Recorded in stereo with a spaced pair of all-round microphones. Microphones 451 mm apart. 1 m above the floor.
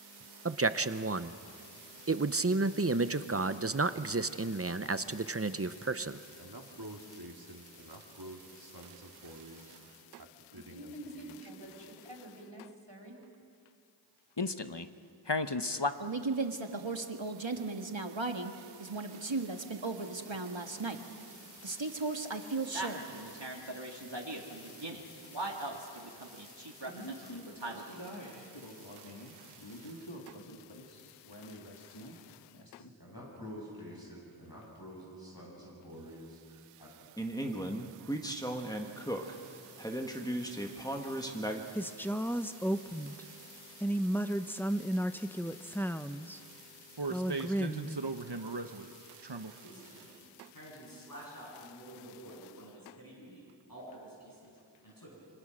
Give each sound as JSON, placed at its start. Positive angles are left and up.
{"t": 0.5, "sound": "a man speaking", "side_deg": -30, "distance_m": 0.7}
{"t": 6.4, "sound": "a man speaking", "side_deg": -55, "distance_m": 2.5}
{"t": 10.5, "sound": "a woman speaking", "side_deg": -70, "distance_m": 4.5}
{"t": 14.4, "sound": "a man speaking", "side_deg": 65, "distance_m": 0.9}
{"t": 16.0, "sound": "a woman speaking", "side_deg": -80, "distance_m": 1.6}
{"t": 22.7, "sound": "a man speaking", "side_deg": -65, "distance_m": 2.0}
{"t": 26.8, "sound": "a man speaking", "side_deg": 70, "distance_m": 2.5}
{"t": 33.0, "sound": "a man speaking", "side_deg": 55, "distance_m": 8.0}
{"t": 37.2, "sound": "a man speaking", "side_deg": 10, "distance_m": 1.5}
{"t": 41.8, "sound": "a woman speaking", "side_deg": 5, "distance_m": 0.6}
{"t": 47.0, "sound": "a man speaking", "side_deg": -65, "distance_m": 0.9}
{"t": 49.6, "sound": "a man speaking", "side_deg": 45, "distance_m": 9.5}